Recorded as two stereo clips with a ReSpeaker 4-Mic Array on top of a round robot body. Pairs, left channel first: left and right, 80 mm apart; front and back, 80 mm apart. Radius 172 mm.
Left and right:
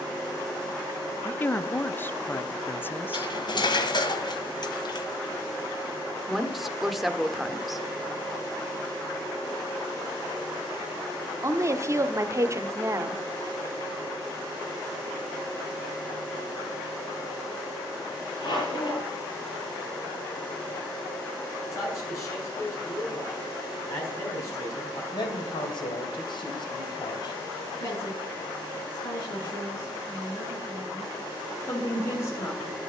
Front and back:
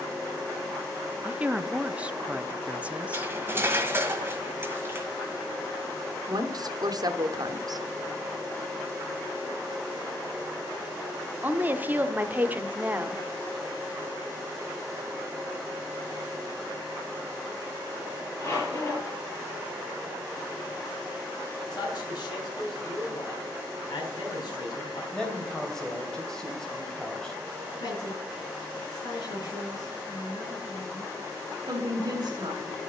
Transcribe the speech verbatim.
"I hear a horse," cried the Princess. "Once or several times." "Only a few of my patrons know." Such is Shakespeare's political life, as demonstrated by... Let me counsel take seats on the couch. Betty, establish ourselves in another room. Something do smile.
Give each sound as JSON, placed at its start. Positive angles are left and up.
{"t": 1.2, "sound": "a woman speaking", "azimuth_deg": 125, "distance_m": 0.9}
{"t": 3.1, "sound": "cutlery clinking", "azimuth_deg": 120, "distance_m": 1.6}
{"t": 6.3, "sound": "a woman speaking", "azimuth_deg": 180, "distance_m": 1.3}
{"t": 11.4, "sound": "a woman speaking", "azimuth_deg": -120, "distance_m": 1.1}
{"t": 18.4, "sound": "a squeak", "azimuth_deg": 60, "distance_m": 6.0}
{"t": 21.7, "sound": "a man speaking", "azimuth_deg": 35, "distance_m": 4.5}
{"t": 25.1, "sound": "a man speaking", "azimuth_deg": 85, "distance_m": 3.0}
{"t": 27.8, "sound": "a woman speaking", "azimuth_deg": 40, "distance_m": 7.0}
{"t": 30.1, "sound": "a woman speaking", "azimuth_deg": 20, "distance_m": 5.5}
{"t": 31.7, "sound": "a woman speaking", "azimuth_deg": 140, "distance_m": 3.0}